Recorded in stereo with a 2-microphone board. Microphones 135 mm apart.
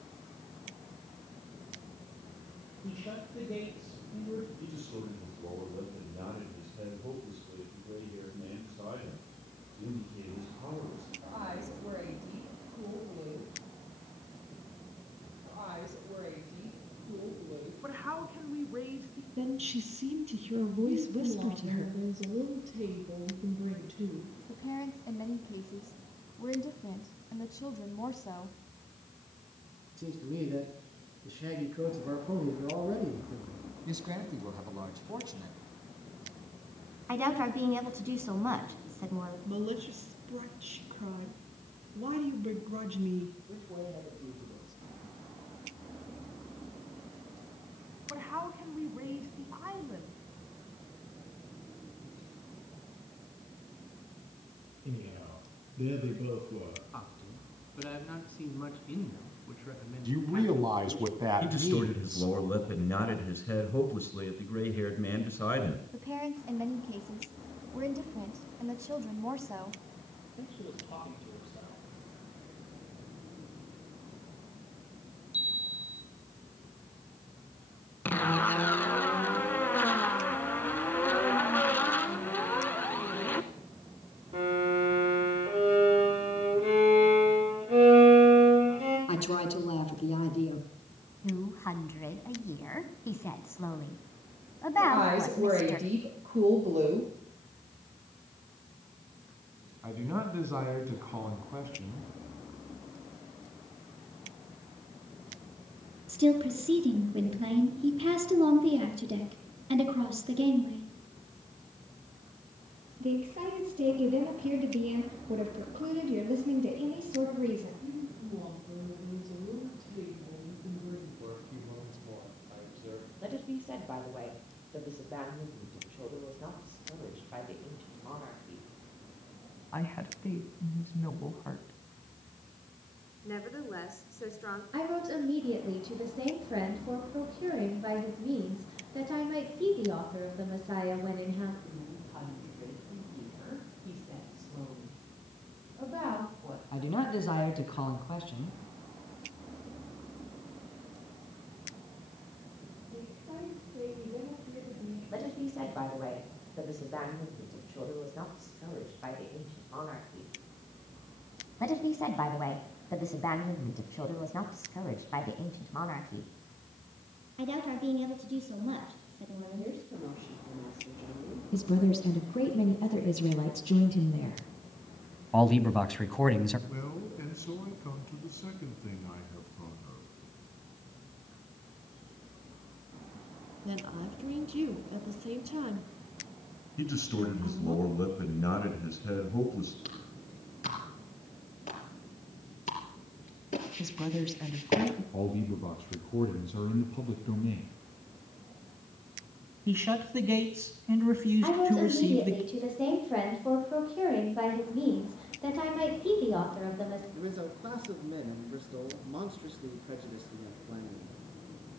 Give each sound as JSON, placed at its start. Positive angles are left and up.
{"t": 2.8, "sound": "a man speaking", "side_deg": 5, "distance_m": 9.5}
{"t": 4.6, "sound": "a man speaking", "side_deg": -50, "distance_m": 9.5}
{"t": 11.2, "sound": "a woman speaking", "side_deg": -55, "distance_m": 9.0}
{"t": 15.4, "sound": "a woman speaking", "side_deg": -60, "distance_m": 7.5}
{"t": 17.8, "sound": "a woman speaking", "side_deg": -15, "distance_m": 1.9}
{"t": 19.4, "sound": "a woman speaking", "side_deg": -55, "distance_m": 2.5}
{"t": 20.9, "sound": "a woman speaking", "side_deg": -60, "distance_m": 3.5}
{"t": 24.5, "sound": "a woman speaking", "side_deg": 25, "distance_m": 1.1}
{"t": 30.0, "sound": "a man speaking", "side_deg": -25, "distance_m": 3.0}
{"t": 33.9, "sound": "a man speaking", "side_deg": -30, "distance_m": 1.7}
{"t": 37.1, "sound": "a woman speaking", "side_deg": -20, "distance_m": 1.8}
{"t": 39.5, "sound": "a woman speaking", "side_deg": -55, "distance_m": 2.0}
{"t": 43.5, "sound": "a man speaking", "side_deg": -30, "distance_m": 5.5}
{"t": 48.1, "sound": "a woman speaking", "side_deg": -15, "distance_m": 1.2}
{"t": 54.9, "sound": "a man speaking", "side_deg": -50, "distance_m": 4.5}
{"t": 56.9, "sound": "a man speaking", "side_deg": 10, "distance_m": 2.5}
{"t": 60.0, "sound": "a man speaking", "side_deg": -30, "distance_m": 1.9}
{"t": 61.4, "sound": "a man speaking", "side_deg": 20, "distance_m": 2.0}
{"t": 65.9, "sound": "a woman speaking", "side_deg": -20, "distance_m": 1.1}
{"t": 70.4, "sound": "a man speaking", "side_deg": 40, "distance_m": 4.5}
{"t": 75.3, "sound": "a chime", "side_deg": -50, "distance_m": 1.7}
{"t": 78.0, "sound": "a zipper", "side_deg": 15, "distance_m": 1.0}
{"t": 84.3, "sound": "a violin", "side_deg": -45, "distance_m": 5.0}
{"t": 89.1, "sound": "a woman speaking", "side_deg": 50, "distance_m": 2.5}
{"t": 91.2, "sound": "a woman speaking", "side_deg": 20, "distance_m": 1.4}
{"t": 94.8, "sound": "a woman speaking", "side_deg": -55, "distance_m": 7.5}
{"t": 99.8, "sound": "a man speaking", "side_deg": -20, "distance_m": 2.0}
{"t": 106.1, "sound": "a woman speaking", "side_deg": -45, "distance_m": 3.0}
{"t": 113.0, "sound": "a woman speaking", "side_deg": -75, "distance_m": 6.0}
{"t": 117.8, "sound": "a woman speaking", "side_deg": -30, "distance_m": 8.0}
{"t": 121.2, "sound": "a man speaking", "side_deg": -70, "distance_m": 6.0}
{"t": 123.2, "sound": "a woman speaking", "side_deg": -10, "distance_m": 5.0}
{"t": 129.7, "sound": "a woman speaking", "side_deg": 15, "distance_m": 1.2}
{"t": 133.2, "sound": "a woman speaking", "side_deg": 20, "distance_m": 1.8}
{"t": 134.7, "sound": "a woman speaking", "side_deg": -30, "distance_m": 3.5}
{"t": 141.6, "sound": "a woman speaking", "side_deg": -25, "distance_m": 8.5}
{"t": 146.7, "sound": "a man speaking", "side_deg": 40, "distance_m": 1.9}
{"t": 152.9, "sound": "a woman speaking", "side_deg": -35, "distance_m": 5.5}
{"t": 155.1, "sound": "a woman speaking", "side_deg": 0, "distance_m": 9.5}
{"t": 161.6, "sound": "a woman speaking", "side_deg": 25, "distance_m": 1.6}
{"t": 167.4, "sound": "a woman speaking", "side_deg": -50, "distance_m": 3.0}
{"t": 169.6, "sound": "a woman speaking", "side_deg": -20, "distance_m": 6.5}
{"t": 171.5, "sound": "a woman speaking", "side_deg": 50, "distance_m": 2.0}
{"t": 175.3, "sound": "a man speaking", "side_deg": 5, "distance_m": 1.1}
{"t": 176.7, "sound": "a man speaking", "side_deg": 20, "distance_m": 2.0}
{"t": 183.7, "sound": "a woman speaking", "side_deg": -50, "distance_m": 1.8}
{"t": 186.8, "sound": "a man speaking", "side_deg": 25, "distance_m": 2.5}
{"t": 189.8, "sound": "a clap", "side_deg": 70, "distance_m": 3.0}
{"t": 193.8, "sound": "a woman speaking", "side_deg": 0, "distance_m": 1.2}
{"t": 195.1, "sound": "a man speaking", "side_deg": 50, "distance_m": 1.6}
{"t": 199.7, "sound": "a man speaking", "side_deg": -20, "distance_m": 1.3}
{"t": 201.4, "sound": "a woman speaking", "side_deg": -10, "distance_m": 6.5}
{"t": 207.1, "sound": "a man speaking", "side_deg": -40, "distance_m": 2.5}